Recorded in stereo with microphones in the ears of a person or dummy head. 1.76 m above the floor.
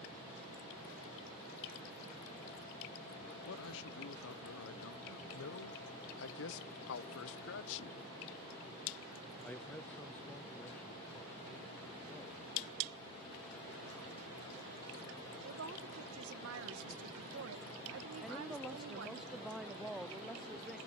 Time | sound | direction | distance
3.5 | a man speaking | 80° left | ?
5.3 | a man speaking | 70° left (ahead or behind) | ?
9.4 | a man speaking | 5° left (ahead or behind) | ?
15.4 | a woman speaking | 75° right (ahead or behind) | ?
18.2 | a woman speaking | centre (ahead or behind) | ?